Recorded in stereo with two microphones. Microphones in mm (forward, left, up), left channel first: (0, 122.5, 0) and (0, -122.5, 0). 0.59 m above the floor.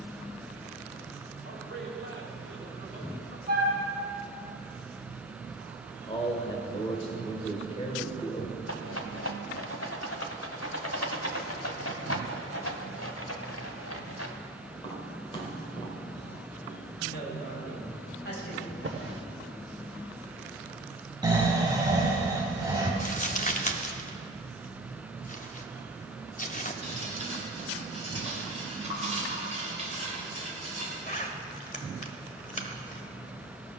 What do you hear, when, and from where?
1.4 s a man speaking: 50° right (ahead or behind), 2.5 m
3.5 s a flute: 40° right (ahead or behind), 3 m
6.1 s a man speaking: 20° left (ahead or behind), 2.5 m
8.7 s a rattle: 75° left (ahead or behind), 1.0 m
14.7 s tapping: 20° left (ahead or behind), 2.5 m
17.0 s a woman speaking: 45° left (ahead or behind), 4 m
18.7 s a drawer: 50° right (ahead or behind), 1.1 m
21.2 s snoring: 15° right (ahead or behind), 1.9 m
23.0 s crumpling: 30° left (ahead or behind), 0.9 m
26.8 s dripping: 25° right (ahead or behind), 3 m
31.1 s a zipper: 30° left (ahead or behind), 1.2 m